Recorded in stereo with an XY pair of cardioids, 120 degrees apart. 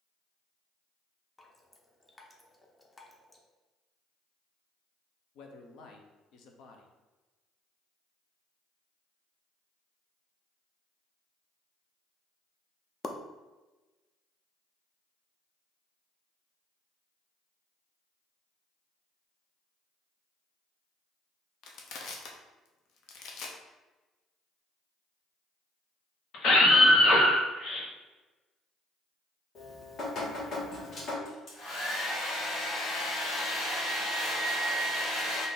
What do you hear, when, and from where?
1.4 s dripping: 15° left, 0.7 m
5.3 s a man speaking: 70° left, 0.7 m
13.0 s a pop: 30° left, 0.5 m
21.6 s crushing: 65° left, 0.7 m
26.3 s a scream: 65° left, 1.5 m
29.6 s dripping: 50° left, 1.7 m
31.2 s a hair dryer: 50° left, 1.6 m